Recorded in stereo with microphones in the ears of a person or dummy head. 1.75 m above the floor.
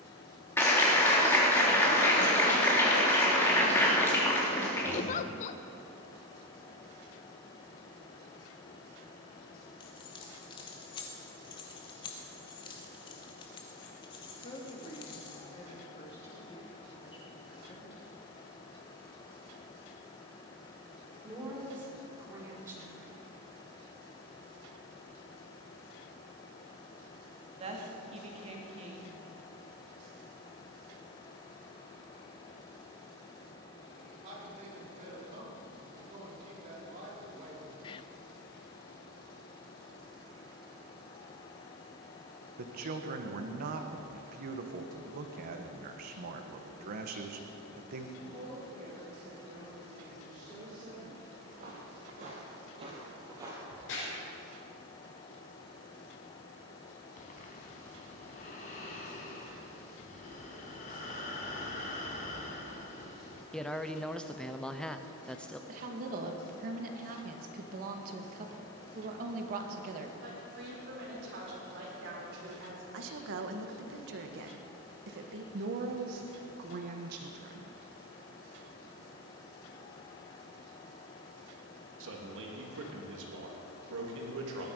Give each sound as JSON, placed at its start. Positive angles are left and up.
{"t": 0.6, "sound": "a clap", "side_deg": 15, "distance_m": 3.5}
{"t": 4.9, "sound": "a giggle", "side_deg": 40, "distance_m": 0.6}
{"t": 9.8, "sound": "keys jangling", "side_deg": 25, "distance_m": 1.1}
{"t": 14.4, "sound": "a woman speaking", "side_deg": 25, "distance_m": 3.0}
{"t": 21.2, "sound": "a woman speaking", "side_deg": -20, "distance_m": 4.5}
{"t": 27.6, "sound": "a woman speaking", "side_deg": -35, "distance_m": 2.5}
{"t": 34.2, "sound": "a man speaking", "side_deg": -40, "distance_m": 5.5}
{"t": 37.8, "sound": "whispering", "side_deg": 25, "distance_m": 0.7}
{"t": 42.6, "sound": "a man speaking", "side_deg": -50, "distance_m": 1.5}
{"t": 48.2, "sound": "a woman speaking", "side_deg": -40, "distance_m": 4.5}
{"t": 51.3, "sound": "footsteps", "side_deg": -50, "distance_m": 3.5}
{"t": 53.7, "sound": "a crack", "side_deg": 70, "distance_m": 6.5}
{"t": 57.2, "sound": "breathing", "side_deg": 45, "distance_m": 3.0}
{"t": 63.5, "sound": "a man speaking", "side_deg": 0, "distance_m": 0.7}
{"t": 65.7, "sound": "a woman speaking", "side_deg": -50, "distance_m": 2.0}
{"t": 70.2, "sound": "a woman speaking", "side_deg": -65, "distance_m": 6.5}
{"t": 72.9, "sound": "a woman speaking", "side_deg": -65, "distance_m": 1.6}
{"t": 75.5, "sound": "a woman speaking", "side_deg": -60, "distance_m": 1.1}
{"t": 82.0, "sound": "a man speaking", "side_deg": -75, "distance_m": 3.0}